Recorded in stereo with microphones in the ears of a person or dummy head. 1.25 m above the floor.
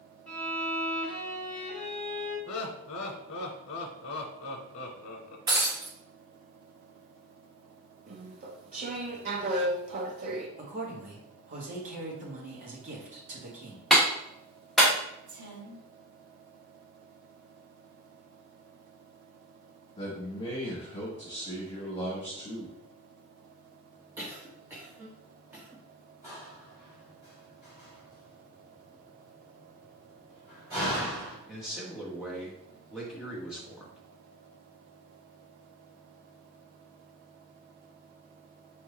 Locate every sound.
0.3 s a violin: 10° left (ahead or behind), 1.6 m
2.5 s laughter: 60° left (ahead or behind), 0.9 m
5.5 s breaking glass: 20° right (ahead or behind), 1.4 m
8.1 s chewing: 45° right (ahead or behind), 0.7 m
10.6 s a man speaking: 40° right (ahead or behind), 1.4 m
13.9 s a clap: centre (ahead or behind), 1.5 m
15.3 s a woman speaking: 60° right (ahead or behind), 2.5 m
20.0 s a man speaking: 30° left (ahead or behind), 1.2 m
24.2 s a cough: 10° right (ahead or behind), 1.6 m
26.2 s a door slam: 15° right (ahead or behind), 2 m
31.5 s a man speaking: centre (ahead or behind), 1.2 m